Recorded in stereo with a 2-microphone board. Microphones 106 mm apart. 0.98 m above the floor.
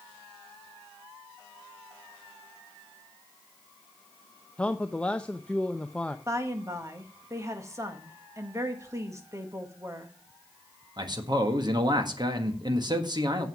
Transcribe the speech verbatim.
Tom put the last of the fuel in the fire. By and by, they had a son, and very pleased they both were. I suppose in Alaska and in the South Sea Islands.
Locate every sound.
4.6 s a man speaking: 10° left (ahead or behind), 0.6 m
6.3 s a woman speaking: 25° right (ahead or behind), 1.5 m
11.0 s a man speaking: 45° right (ahead or behind), 1.5 m